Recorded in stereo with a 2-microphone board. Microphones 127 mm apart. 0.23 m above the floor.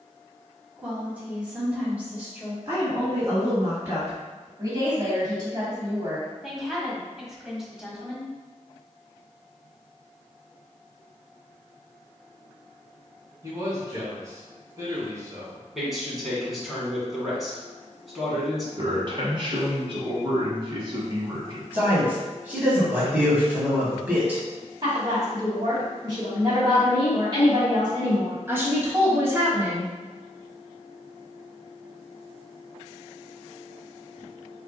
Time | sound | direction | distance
0.8 | a woman speaking | 10° right (ahead or behind) | 1.4 m
2.6 | a woman speaking | 25° right (ahead or behind) | 1.7 m
4.6 | a woman speaking | 35° right (ahead or behind) | 1.7 m
6.4 | a woman speaking | centre (ahead or behind) | 1.3 m
13.4 | a man speaking | 30° right (ahead or behind) | 2.0 m
15.7 | a man speaking | centre (ahead or behind) | 1.9 m
18.8 | a man speaking | 45° right (ahead or behind) | 1.4 m
21.7 | a man speaking | 15° right (ahead or behind) | 1.4 m
24.8 | a woman speaking | 40° right (ahead or behind) | 1.8 m
28.5 | a woman speaking | 20° right (ahead or behind) | 0.9 m